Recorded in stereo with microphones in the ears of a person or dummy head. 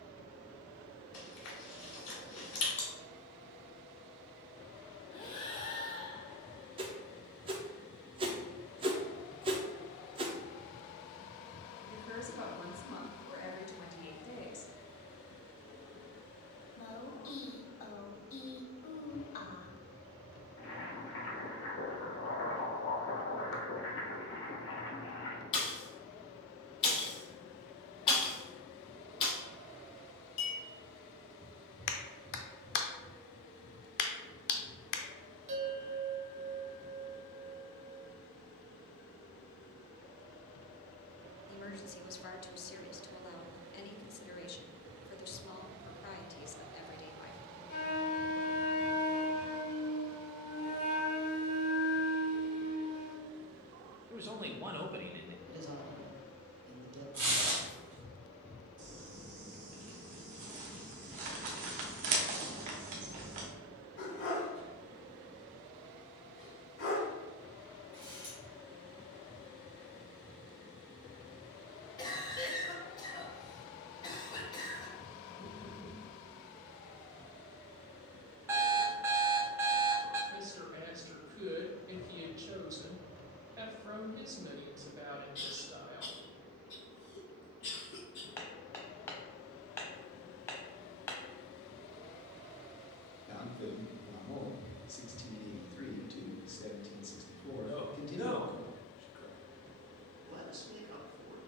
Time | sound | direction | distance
1.1 | chewing | 70° left (ahead or behind) | 2 m
2.8 | chewing | 15° left (ahead or behind) | 1.9 m
5.1 | breathing | 25° left (ahead or behind) | 0.6 m
6.8 | a whoosh | 25° right (ahead or behind) | 0.5 m
11.9 | a woman speaking | 85° left | 1.2 m
16.8 | a woman speaking | 40° left (ahead or behind) | 0.6 m
20.6 | boiling | 70° left (ahead or behind) | 1.2 m
25.5 | a pop | 30° left (ahead or behind) | 1.4 m
30.4 | a clink | 45° left (ahead or behind) | 1.9 m
31.9 | a clap | 65° left (ahead or behind) | 0.6 m
35.5 | a bell | 40° right (ahead or behind) | 0.9 m
41.5 | a woman speaking | 50° left (ahead or behind) | 0.7 m
47.7 | a flute | 50° left (ahead or behind) | 1.4 m
54.1 | a man speaking | 15° right (ahead or behind) | 0.6 m
55.5 | a man speaking | 70° right (ahead or behind) | 1.0 m
57.1 | tearing paper | 10° right (ahead or behind) | 1.0 m
58.8 | crumpling | 40° right (ahead or behind) | 0.7 m
64.0 | a dog barking | 65° left (ahead or behind) | 1.8 m
67.9 | a camera shutter | 15° left (ahead or behind) | 1.0 m
72.0 | a cough | 20° left (ahead or behind) | 1.4 m
75.4 | knocking | 25° left (ahead or behind) | 1.6 m
78.5 | an alarm clock | 10° right (ahead or behind) | 0.6 m
80.3 | a woman speaking | 20° right (ahead or behind) | 1.1 m
85.3 | a cough | 60° left (ahead or behind) | 0.9 m
88.4 | hammering | 10° left (ahead or behind) | 0.6 m
93.3 | a man speaking | 35° left (ahead or behind) | 1.4 m
97.6 | a man speaking | 75° left (ahead or behind) | 1.6 m
100.2 | a man speaking | 45° right (ahead or behind) | 0.9 m